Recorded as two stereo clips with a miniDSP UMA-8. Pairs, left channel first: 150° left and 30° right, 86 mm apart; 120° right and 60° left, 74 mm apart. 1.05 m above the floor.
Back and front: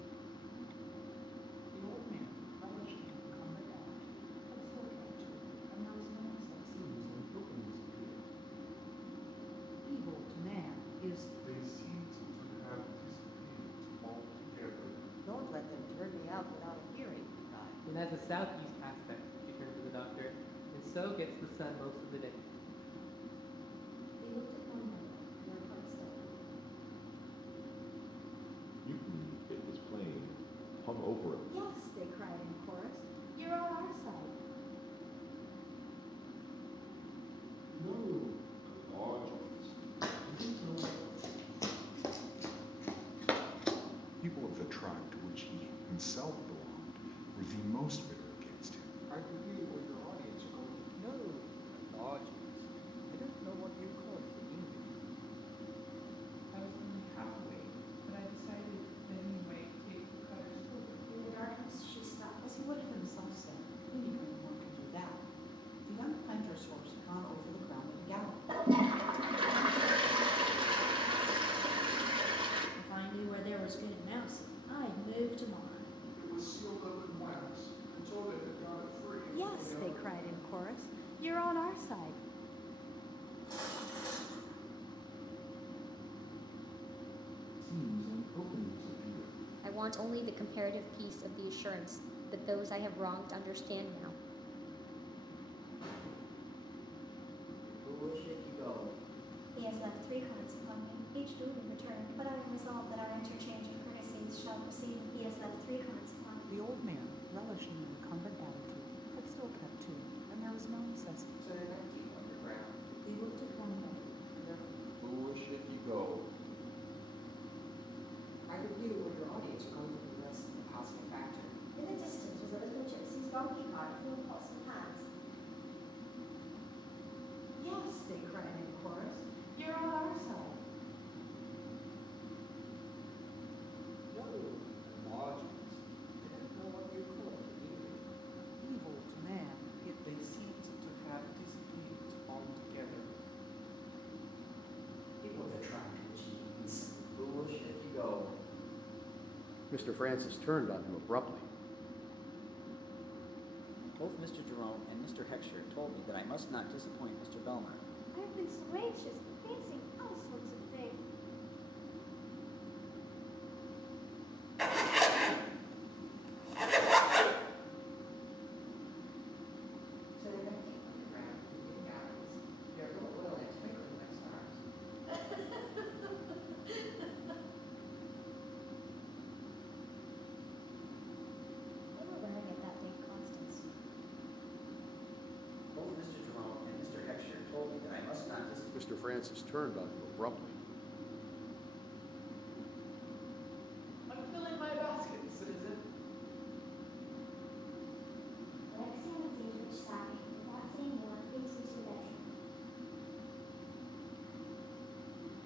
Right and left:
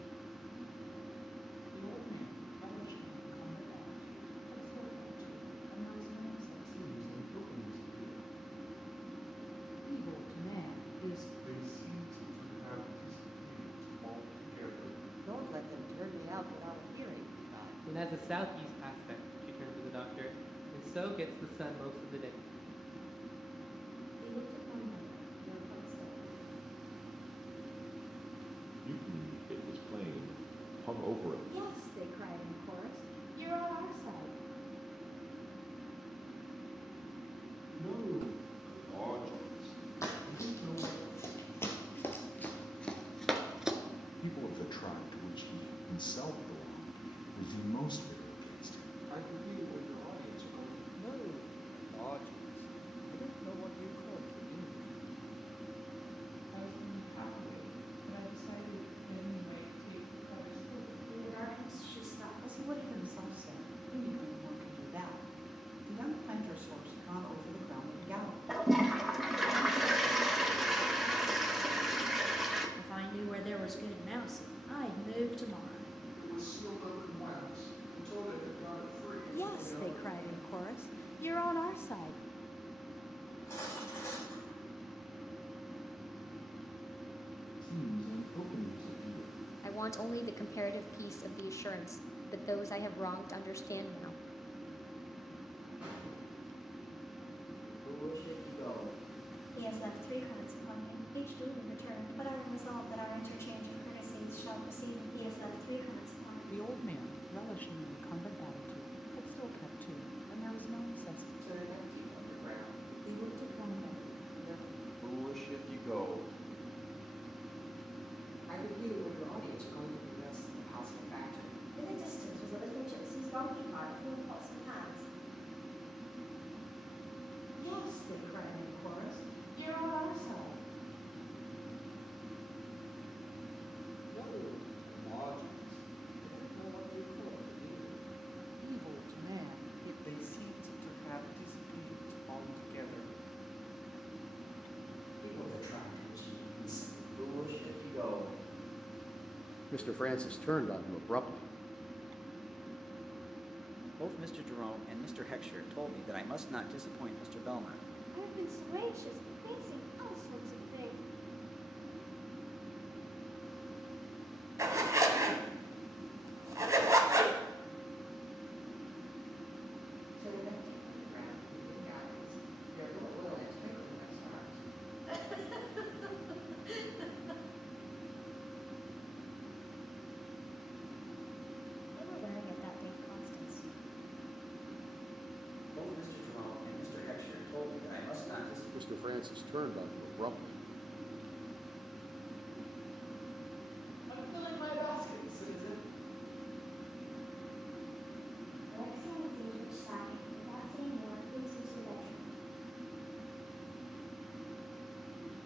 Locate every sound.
1.7 s a woman speaking: 100° right, 3 m
6.7 s a man speaking: 85° right, 2.5 m
9.8 s a woman speaking: 130° right, 1.0 m
11.4 s a man speaking: 110° left, 5.5 m
15.3 s a man speaking: 100° left, 1.0 m
17.9 s a man speaking: 135° left, 0.8 m
24.2 s a woman speaking: 120° left, 3.5 m
28.8 s a man speaking: 135° left, 0.7 m
31.5 s a woman speaking: 25° left, 1.2 m
37.8 s a man speaking: 35° right, 2.5 m
40.0 s running footsteps: 165° right, 2.5 m; by 43.8 s 90° left, 1.0 m
44.2 s a man speaking: 125° right, 1.1 m
49.1 s a man speaking: 45° left, 1.4 m
51.0 s a man speaking: 80° right, 0.6 m
56.5 s a woman speaking: 145° right, 4.5 m
61.1 s a woman speaking: 150° left, 4.5 m
62.4 s a woman speaking: 130° left, 1.8 m
68.5 s a toilet flushing: 25° right, 0.9 m
72.8 s a woman speaking: 155° left, 1.4 m
76.2 s a woman speaking: 165° left, 3 m
79.3 s a woman speaking: 155° right, 0.5 m
83.3 s cutlery clinking: 175° right, 4 m
87.6 s a man speaking: 145° right, 0.9 m
89.6 s a woman speaking: 75° right, 0.6 m
95.8 s an explosion: 135° left, 5 m
97.6 s a man speaking: 80° right, 2.5 m
99.5 s a woman speaking: 65° right, 2 m
105.1 s a woman speaking: 150° right, 2.5 m
106.5 s a woman speaking: 65° right, 0.6 m
111.4 s a man speaking: 110° left, 4.5 m
113.0 s a woman speaking: 110° left, 1.6 m
114.8 s a man speaking: 35° right, 1.2 m
118.5 s a man speaking: 165° left, 3.5 m
121.8 s a woman speaking: 140° left, 5 m
127.6 s a woman speaking: 145° right, 3.5 m
134.1 s a man speaking: 105° right, 3 m
138.6 s a woman speaking: 30° left, 0.7 m
140.0 s a man speaking: straight behind, 1.3 m
145.2 s a man speaking: 150° right, 3 m
146.9 s a man speaking: 115° left, 4.5 m
149.7 s a man speaking: 170° right, 0.5 m
154.0 s a man speaking: 145° left, 0.6 m
158.1 s a woman speaking: 100° left, 1.0 m
164.6 s a zipper: 60° left, 1.1 m
170.2 s a man speaking: 130° left, 5.5 m
175.1 s a giggle: 25° right, 2 m
181.9 s a woman speaking: 60° right, 1.1 m
185.8 s a man speaking: 165° right, 4 m
188.7 s a man speaking: 65° left, 0.6 m
194.1 s a woman speaking: 135° right, 4 m
198.7 s a woman speaking: 140° left, 3 m